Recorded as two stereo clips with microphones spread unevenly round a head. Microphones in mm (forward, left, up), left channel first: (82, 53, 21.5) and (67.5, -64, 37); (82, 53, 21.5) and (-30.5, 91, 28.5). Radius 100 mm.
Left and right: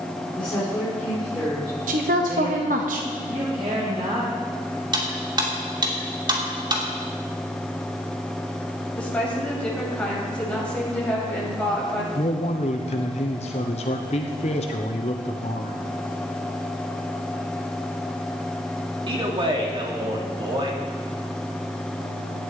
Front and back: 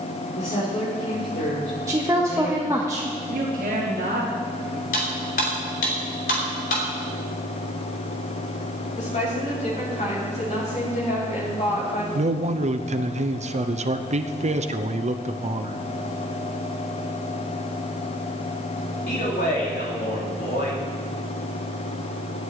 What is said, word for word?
The settler came third. She felt very much. You care not. The spices of different kinds did not seem to have been fought by the... No wonder Lieutenant Higgins felt his heart beat faster when he looked upon her. Eat away, Elmore boy.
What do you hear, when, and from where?
0.3 s a woman speaking: 5° left, 4.5 m; by 2.9 s 10° right, 6 m
1.9 s a woman speaking: 125° right, 1.6 m
3.2 s a man speaking: 160° right, 3.5 m
4.9 s cutlery clinking: 50° right, 3 m
8.9 s a woman speaking: straight ahead, 8 m
12.2 s a man speaking: 135° left, 0.9 m
19.1 s a man speaking: 55° right, 3 m